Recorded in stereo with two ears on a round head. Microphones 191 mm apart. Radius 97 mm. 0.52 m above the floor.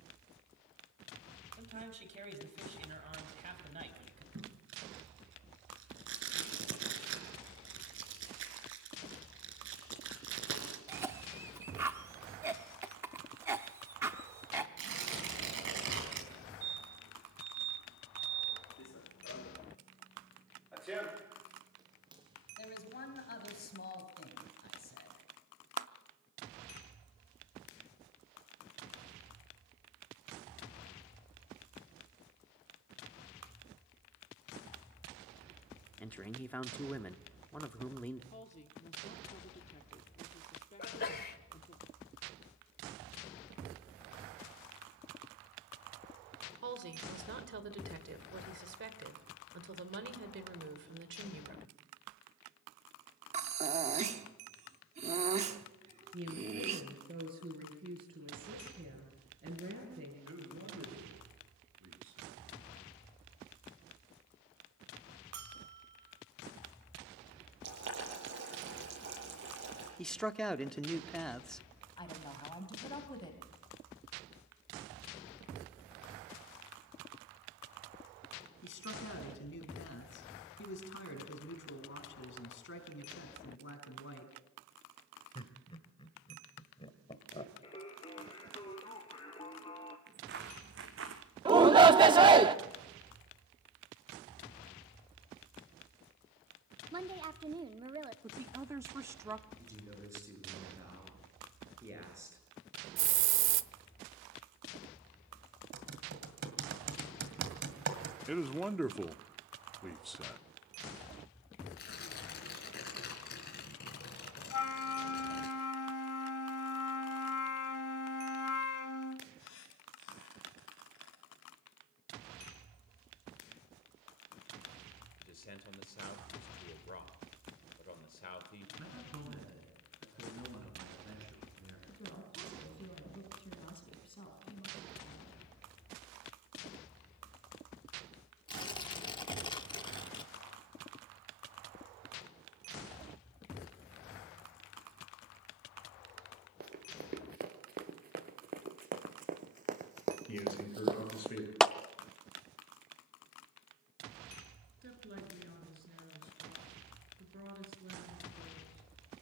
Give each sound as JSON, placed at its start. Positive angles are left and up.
{"t": 1.5, "sound": "a man speaking", "side_deg": -35, "distance_m": 4.0}
{"t": 4.3, "sound": "tape being pulled", "side_deg": -60, "distance_m": 3.5}
{"t": 10.9, "sound": "a cough", "side_deg": -15, "distance_m": 0.9}
{"t": 14.8, "sound": "tearing paper", "side_deg": -65, "distance_m": 4.5}
{"t": 16.3, "sound": "a fire alarm", "side_deg": -75, "distance_m": 8.0}
{"t": 18.8, "sound": "running footsteps", "side_deg": 70, "distance_m": 2.0}
{"t": 22.6, "sound": "a man speaking", "side_deg": 50, "distance_m": 4.0}
{"t": 25.8, "sound": "a clap", "side_deg": -35, "distance_m": 0.6}
{"t": 36.0, "sound": "a man speaking", "side_deg": 5, "distance_m": 0.8}
{"t": 38.3, "sound": "a woman speaking", "side_deg": 30, "distance_m": 1.2}
{"t": 40.8, "sound": "a sneeze", "side_deg": 45, "distance_m": 1.7}
{"t": 46.6, "sound": "a woman speaking", "side_deg": -60, "distance_m": 2.0}
{"t": 53.3, "sound": "breathing", "side_deg": -30, "distance_m": 1.3}
{"t": 56.1, "sound": "a woman speaking", "side_deg": -40, "distance_m": 6.5}
{"t": 60.2, "sound": "a man speaking", "side_deg": -65, "distance_m": 7.0}
{"t": 65.3, "sound": "a bell", "side_deg": -50, "distance_m": 3.5}
{"t": 67.6, "sound": "boiling", "side_deg": -55, "distance_m": 7.5}
{"t": 70.0, "sound": "a man speaking", "side_deg": 5, "distance_m": 0.7}
{"t": 72.0, "sound": "a woman speaking", "side_deg": 20, "distance_m": 3.0}
{"t": 78.6, "sound": "a man speaking", "side_deg": 55, "distance_m": 4.5}
{"t": 85.3, "sound": "laughter", "side_deg": 25, "distance_m": 2.0}
{"t": 87.6, "sound": "singing", "side_deg": 25, "distance_m": 2.0}
{"t": 90.1, "sound": "footsteps", "side_deg": -45, "distance_m": 2.5}
{"t": 91.5, "sound": "a shout", "side_deg": -20, "distance_m": 0.8}
{"t": 96.9, "sound": "a woman speaking", "side_deg": -20, "distance_m": 0.8}
{"t": 98.2, "sound": "a woman speaking", "side_deg": -15, "distance_m": 0.6}
{"t": 99.6, "sound": "a man speaking", "side_deg": -15, "distance_m": 7.5}
{"t": 103.0, "sound": "a hiss", "side_deg": -60, "distance_m": 0.9}
{"t": 105.7, "sound": "typing on a keyboard", "side_deg": -55, "distance_m": 2.0}
{"t": 108.3, "sound": "a man speaking", "side_deg": 0, "distance_m": 0.6}
{"t": 111.8, "sound": "tearing paper", "side_deg": 45, "distance_m": 2.5}
{"t": 114.5, "sound": "a flute", "side_deg": 75, "distance_m": 1.1}
{"t": 119.4, "sound": "a squeak", "side_deg": 60, "distance_m": 6.5}
{"t": 125.2, "sound": "a man speaking", "side_deg": 40, "distance_m": 1.7}
{"t": 128.8, "sound": "a man speaking", "side_deg": -60, "distance_m": 6.0}
{"t": 131.9, "sound": "a woman speaking", "side_deg": 25, "distance_m": 5.0}
{"t": 138.5, "sound": "tearing paper", "side_deg": 20, "distance_m": 0.9}
{"t": 140.3, "sound": "a clap", "side_deg": 55, "distance_m": 6.5}
{"t": 146.6, "sound": "running footsteps", "side_deg": -50, "distance_m": 3.0}
{"t": 150.3, "sound": "a man speaking", "side_deg": 30, "distance_m": 7.0}
{"t": 151.6, "sound": "a clap", "side_deg": 5, "distance_m": 0.6}
{"t": 154.8, "sound": "a woman speaking", "side_deg": -50, "distance_m": 6.5}